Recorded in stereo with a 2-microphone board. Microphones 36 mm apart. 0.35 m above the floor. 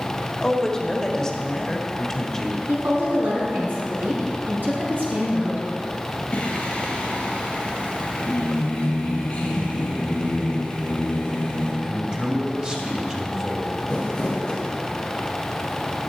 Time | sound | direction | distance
0.4 | a man speaking | 15° left (ahead or behind) | 1.1 m
2.7 | a woman speaking | 65° right (ahead or behind) | 4 m
6.3 | singing | 30° left (ahead or behind) | 2.5 m
11.8 | a man speaking | 25° right (ahead or behind) | 1.9 m
13.9 | crumpling | 20° left (ahead or behind) | 3 m